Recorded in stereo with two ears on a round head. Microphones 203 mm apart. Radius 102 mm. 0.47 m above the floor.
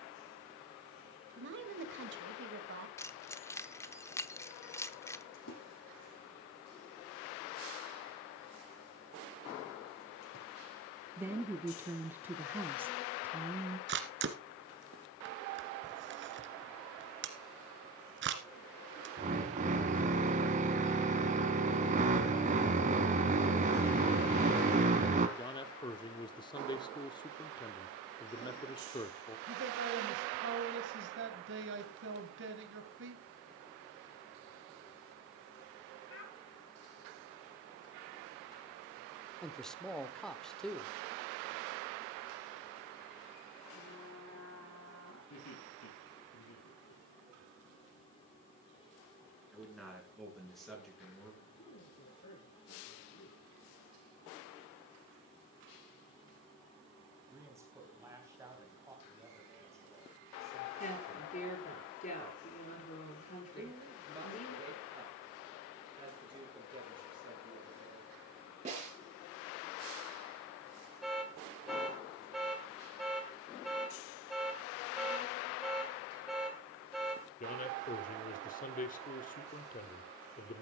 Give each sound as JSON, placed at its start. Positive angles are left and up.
{"t": 1.4, "sound": "a woman speaking", "side_deg": -55, "distance_m": 1.9}
{"t": 3.0, "sound": "keys jangling", "side_deg": 10, "distance_m": 0.7}
{"t": 5.3, "sound": "a splash", "side_deg": 60, "distance_m": 8.5}
{"t": 11.2, "sound": "a woman speaking", "side_deg": -10, "distance_m": 0.7}
{"t": 13.9, "sound": "a camera shutter", "side_deg": -55, "distance_m": 1.8}
{"t": 19.2, "sound": "a drill", "side_deg": -35, "distance_m": 1.8}
{"t": 25.4, "sound": "a man speaking", "side_deg": 20, "distance_m": 0.7}
{"t": 29.5, "sound": "a man speaking", "side_deg": -55, "distance_m": 2.5}
{"t": 36.1, "sound": "a child speaking", "side_deg": 60, "distance_m": 1.4}
{"t": 39.4, "sound": "a man speaking", "side_deg": 5, "distance_m": 1.0}
{"t": 43.8, "sound": "frying", "side_deg": 70, "distance_m": 8.0}
{"t": 45.3, "sound": "laughter", "side_deg": 70, "distance_m": 6.0}
{"t": 49.5, "sound": "a man speaking", "side_deg": 0, "distance_m": 7.0}
{"t": 51.4, "sound": "a man speaking", "side_deg": 55, "distance_m": 8.5}
{"t": 57.3, "sound": "a man speaking", "side_deg": -15, "distance_m": 3.0}
{"t": 60.8, "sound": "a woman speaking", "side_deg": 35, "distance_m": 8.0}
{"t": 63.6, "sound": "a man speaking", "side_deg": -20, "distance_m": 7.5}
{"t": 68.7, "sound": "a snare drum", "side_deg": -30, "distance_m": 7.5}
{"t": 71.0, "sound": "an alarm", "side_deg": 0, "distance_m": 3.5}
{"t": 77.4, "sound": "a man speaking", "side_deg": 35, "distance_m": 1.6}